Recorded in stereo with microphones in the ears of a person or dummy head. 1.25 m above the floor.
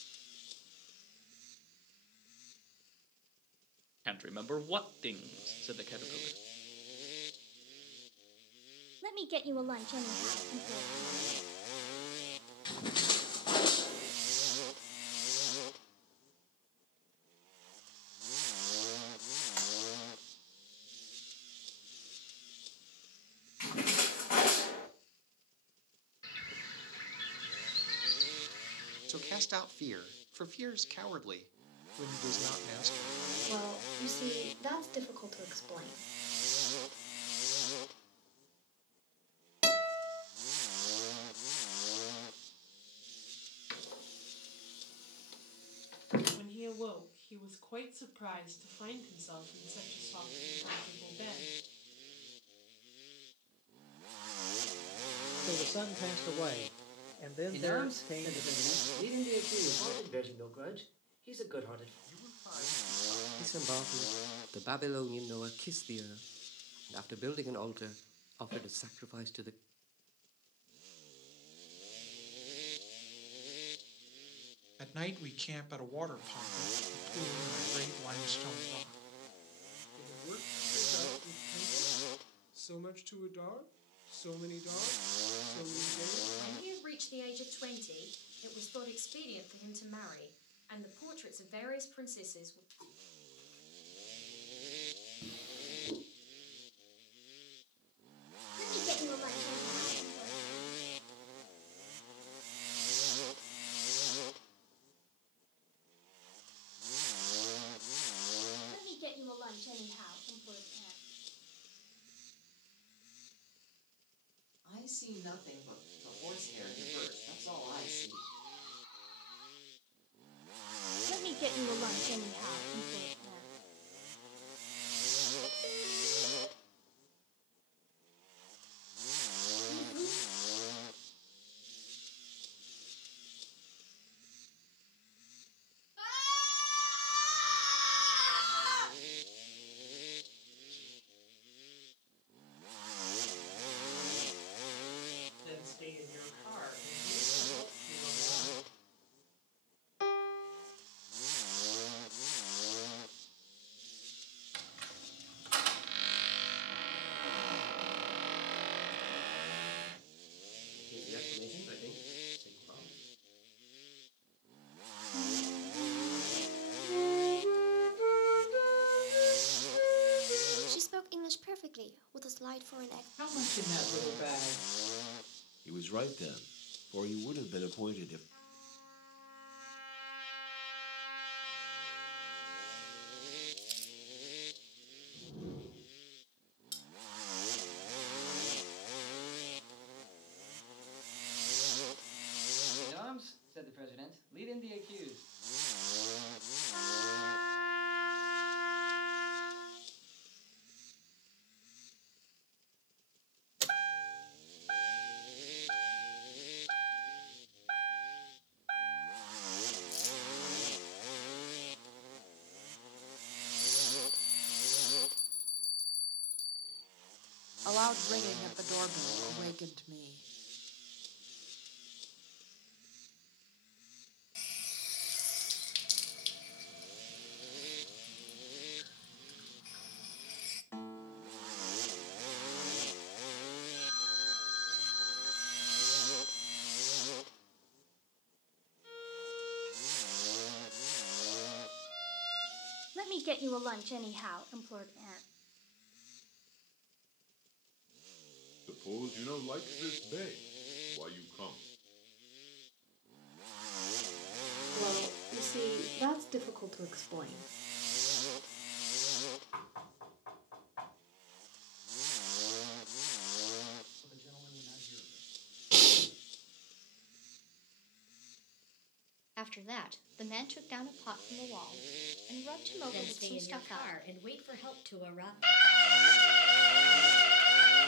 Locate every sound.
4.0 s a man speaking: 10° right (ahead or behind), 0.8 m
9.0 s a woman speaking: 30° right (ahead or behind), 0.6 m
12.7 s a splash: 20° left (ahead or behind), 0.6 m
19.6 s a clap: 10° left (ahead or behind), 2 m
23.6 s a splash: 40° left (ahead or behind), 1.2 m
26.2 s a bird: 20° left (ahead or behind), 2 m
29.1 s a man speaking: 75° right (ahead or behind), 0.5 m
33.5 s a woman speaking: 20° right (ahead or behind), 2.5 m
39.6 s a guitar: 5° right (ahead or behind), 1.4 m
43.7 s a door slam: 60° left (ahead or behind), 1.2 m
46.4 s a woman speaking: 40° left (ahead or behind), 2.5 m
50.6 s a whoosh: 65° left (ahead or behind), 3 m
55.4 s a man speaking: 15° left (ahead or behind), 0.6 m
57.5 s a man speaking: 60° right (ahead or behind), 0.6 m
59.8 s a man speaking: 5° left (ahead or behind), 1.9 m
62.0 s a man speaking: 70° left (ahead or behind), 1.5 m
63.4 s a man speaking: 15° right (ahead or behind), 0.5 m
68.5 s a snare drum: 55° left (ahead or behind), 4 m
74.8 s a man speaking: centre (ahead or behind), 1.1 m
80.0 s a woman speaking: 60° left (ahead or behind), 1.2 m
86.4 s a man speaking: 65° left (ahead or behind), 1.7 m
92.7 s a splash: 85° left, 4 m
95.2 s a drawer: 35° right (ahead or behind), 1.9 m
98.6 s a woman speaking: 50° left (ahead or behind), 3.5 m
108.7 s a woman speaking: 25° left (ahead or behind), 3 m
114.6 s a man speaking: 70° left (ahead or behind), 3 m
118.1 s laughter: 65° left (ahead or behind), 4.5 m
121.1 s a woman speaking: 25° right (ahead or behind), 0.5 m
125.4 s a doorbell: 35° right (ahead or behind), 0.9 m
129.7 s a child speaking: 55° left (ahead or behind), 1.2 m
136.0 s a shout: 60° left (ahead or behind), 5 m
140.7 s whispering: 50° left (ahead or behind), 4.5 m
145.4 s a woman speaking: 80° left, 4.5 m
150.0 s a piano: 60° left (ahead or behind), 0.6 m
154.5 s a squeak: 40° right (ahead or behind), 0.6 m
160.7 s a man speaking: 80° left, 1.6 m
165.1 s a flute: 35° left (ahead or behind), 3.5 m
170.7 s a woman speaking: 85° right, 0.7 m
173.2 s a woman speaking: 60° left (ahead or behind), 3.5 m
175.7 s a man speaking: 45° left (ahead or behind), 0.7 m
178.3 s a trumpet: 45° left (ahead or behind), 3 m
183.6 s crumpling: 50° right (ahead or behind), 0.7 m
185.1 s a whoosh: 35° left (ahead or behind), 4 m
186.7 s cutlery clinking: 25° left (ahead or behind), 0.7 m
192.8 s a man speaking: 5° right (ahead or behind), 2.0 m
196.7 s a trumpet: 70° left (ahead or behind), 2.5 m
203.6 s a chime: 30° right (ahead or behind), 0.5 m
209.9 s crumpling: 70° left (ahead or behind), 2 m
213.6 s a bell: 50° left (ahead or behind), 1.5 m
217.7 s a woman speaking: 80° right, 0.5 m
224.3 s a running tap: 70° left (ahead or behind), 0.8 m
230.7 s a guitar: 10° left (ahead or behind), 1.1 m
233.7 s a phone ringing: 55° left (ahead or behind), 3 m
238.8 s a violin: 5° left (ahead or behind), 2.5 m
242.9 s a woman speaking: 5° right (ahead or behind), 0.9 m
248.7 s a man speaking: 10° left (ahead or behind), 0.9 m
254.8 s a woman speaking: 35° right (ahead or behind), 0.8 m
259.5 s knocking: 70° left (ahead or behind), 4.5 m
264.0 s a man speaking: 10° left (ahead or behind), 3 m
265.7 s breathing: 40° right (ahead or behind), 1.1 m
269.4 s a woman speaking: 5° left (ahead or behind), 1.1 m
272.9 s a woman speaking: 55° left (ahead or behind), 1.4 m
275.4 s a scream: 80° left, 4.5 m